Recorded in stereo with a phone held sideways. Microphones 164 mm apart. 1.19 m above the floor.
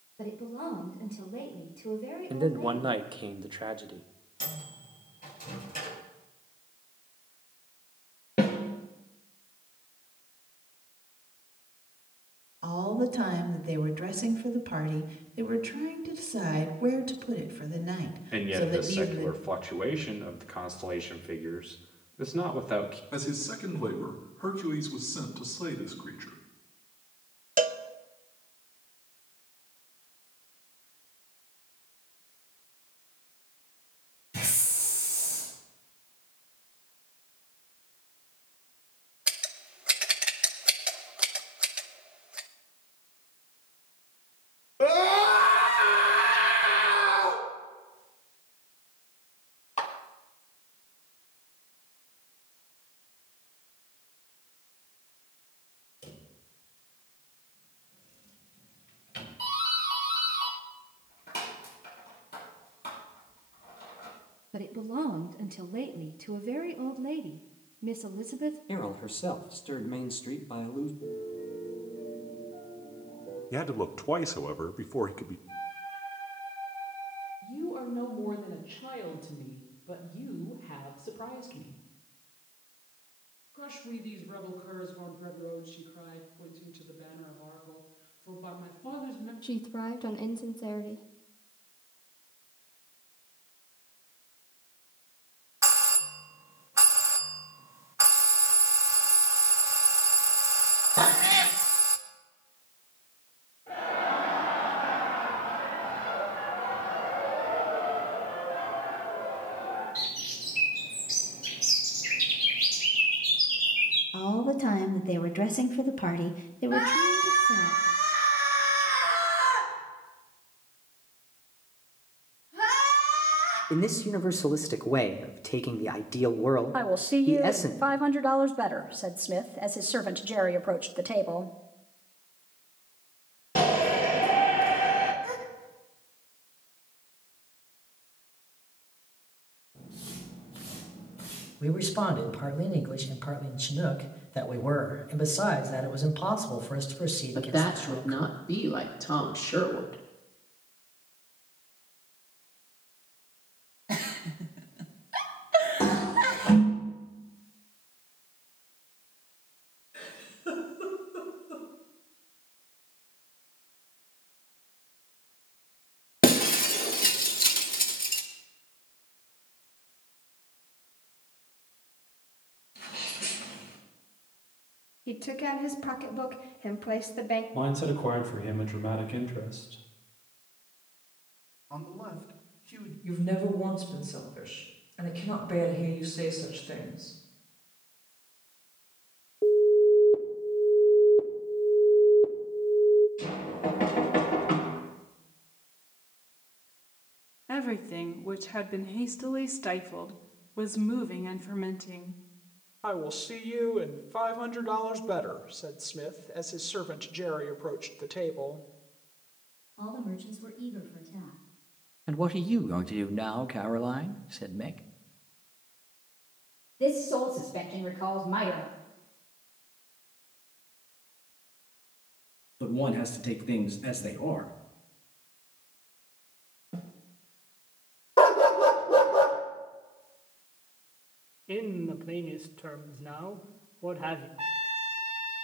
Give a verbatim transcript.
but it belonged until lately to a very And old then one lady. night came the tragedy. All the time that they were dressing for the party, they were trying to decide where to put it for the night. And yet so the that secular neither... fluctuation of the constellation figures is not without... As his second labor, Hercules was sent to slay this creature. But it belonged until lately to a very old lady, Miss Elizabeth Errol herself, stirred Main Street by illusion. He had to look twice, however, before he could be... You are no more than a child to me, but you have surprised me. Crush we these rebel curs on Bread Road, she cried, pointing to the banner of Argyle, for by my father's... She thrived on insincerity. All the time that they were dressing for the party, they were trying to decide. In this universalistic way of taking the ideal world, I will see you at five hundred dollars better, said Smith, as his servant Jerry approached the table. We responded partly in English and partly in Chinook that we were, and besides that it was impossible for us to proceed but against... But that should not be like Tom Sherwood. He took out his pocketbook and placed the bank... Lines had acquired for him a dramatic interest. On the left, huge... You've never once been selfish, and I cannot bear to hear you say such things. Everything which had been hastily stifled was moving and fermenting. I will see you in five hundred dollars better, said Smith, as his servant Jerry approached the table. All the merchants were eager for attack. And what are you going to do now, Caroline? Said Mick. This soul suspension recalls Myra. But one has to take things as they are. In the plainest terms now, what have you?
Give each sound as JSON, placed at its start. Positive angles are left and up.
{"t": 0.2, "sound": "a woman speaking", "side_deg": 85, "distance_m": 3.5}
{"t": 2.3, "sound": "a man speaking", "side_deg": -30, "distance_m": 0.7}
{"t": 4.4, "sound": "a microwave", "side_deg": 60, "distance_m": 4.5}
{"t": 8.4, "sound": "a snare drum", "side_deg": 65, "distance_m": 3.5}
{"t": 12.6, "sound": "a woman speaking", "side_deg": -70, "distance_m": 2.0}
{"t": 18.3, "sound": "a man speaking", "side_deg": -5, "distance_m": 2.0}
{"t": 23.1, "sound": "a man speaking", "side_deg": 15, "distance_m": 5.0}
{"t": 27.6, "sound": "a cowbell", "side_deg": -60, "distance_m": 0.8}
{"t": 34.3, "sound": "a hiss", "side_deg": 80, "distance_m": 5.5}
{"t": 39.3, "sound": "scissors", "side_deg": -5, "distance_m": 0.6}
{"t": 44.8, "sound": "a scream", "side_deg": 65, "distance_m": 2.5}
{"t": 49.8, "sound": "a clap", "side_deg": 45, "distance_m": 1.9}
{"t": 56.0, "sound": "a drawer", "side_deg": 80, "distance_m": 3.0}
{"t": 59.4, "sound": "a doorbell", "side_deg": 80, "distance_m": 6.5}
{"t": 64.5, "sound": "a woman speaking", "side_deg": -65, "distance_m": 0.7}
{"t": 68.7, "sound": "a man speaking", "side_deg": 35, "distance_m": 1.1}
{"t": 71.0, "sound": "a piano", "side_deg": 85, "distance_m": 7.5}
{"t": 73.5, "sound": "a man speaking", "side_deg": 20, "distance_m": 0.6}
{"t": 75.5, "sound": "a flute", "side_deg": 40, "distance_m": 6.0}
{"t": 77.4, "sound": "a woman speaking", "side_deg": 65, "distance_m": 1.9}
{"t": 83.5, "sound": "a woman speaking", "side_deg": 70, "distance_m": 7.5}
{"t": 89.4, "sound": "a woman speaking", "side_deg": 25, "distance_m": 1.0}
{"t": 95.6, "sound": "a doorbell", "side_deg": -20, "distance_m": 0.6}
{"t": 101.0, "sound": "a cat meowing", "side_deg": -20, "distance_m": 0.7}
{"t": 103.7, "sound": "laughter", "side_deg": 50, "distance_m": 7.5}
{"t": 110.0, "sound": "a bird", "side_deg": 65, "distance_m": 3.5}
{"t": 114.1, "sound": "a woman speaking", "side_deg": 55, "distance_m": 1.0}
{"t": 116.7, "sound": "a shout", "side_deg": 85, "distance_m": 6.0}
{"t": 123.7, "sound": "a man speaking", "side_deg": 20, "distance_m": 0.8}
{"t": 126.7, "sound": "a woman speaking", "side_deg": -10, "distance_m": 0.9}
{"t": 133.6, "sound": "a shout", "side_deg": 60, "distance_m": 2.5}
{"t": 135.2, "sound": "a gasp", "side_deg": -40, "distance_m": 1.3}
{"t": 139.8, "sound": "footsteps", "side_deg": 30, "distance_m": 8.0}
{"t": 141.6, "sound": "a man speaking", "side_deg": 15, "distance_m": 2.5}
{"t": 147.3, "sound": "a woman speaking", "side_deg": 20, "distance_m": 1.4}
{"t": 153.9, "sound": "a giggle", "side_deg": -65, "distance_m": 1.5}
{"t": 155.8, "sound": "a toilet flushing", "side_deg": 35, "distance_m": 5.5}
{"t": 159.9, "sound": "a giggle", "side_deg": 55, "distance_m": 6.0}
{"t": 166.2, "sound": "breaking glass", "side_deg": 65, "distance_m": 1.1}
{"t": 172.8, "sound": "a sneeze", "side_deg": 75, "distance_m": 5.5}
{"t": 175.1, "sound": "a woman speaking", "side_deg": 80, "distance_m": 1.5}
{"t": 177.5, "sound": "a man speaking", "side_deg": 50, "distance_m": 4.0}
{"t": 181.7, "sound": "a man speaking", "side_deg": 10, "distance_m": 5.5}
{"t": 183.0, "sound": "a woman speaking", "side_deg": 65, "distance_m": 7.0}
{"t": 189.4, "sound": "an alarm", "side_deg": 35, "distance_m": 0.7}
{"t": 193.2, "sound": "knocking", "side_deg": 55, "distance_m": 1.5}
{"t": 197.5, "sound": "a woman speaking", "side_deg": 15, "distance_m": 1.0}
{"t": 202.8, "sound": "a woman speaking", "side_deg": 0, "distance_m": 1.2}
{"t": 209.8, "sound": "a woman speaking", "side_deg": 55, "distance_m": 7.5}
{"t": 212.1, "sound": "a man speaking", "side_deg": -5, "distance_m": 0.7}
{"t": 216.8, "sound": "a woman speaking", "side_deg": 40, "distance_m": 2.5}
{"t": 222.6, "sound": "a man speaking", "side_deg": 80, "distance_m": 1.5}
{"t": 226.7, "sound": "a snare drum", "side_deg": -30, "distance_m": 2.5}
{"t": 228.2, "sound": "a dog barking", "side_deg": 35, "distance_m": 1.4}
{"t": 231.5, "sound": "a woman speaking", "side_deg": -10, "distance_m": 1.3}
{"t": 234.4, "sound": "a trumpet", "side_deg": -40, "distance_m": 0.7}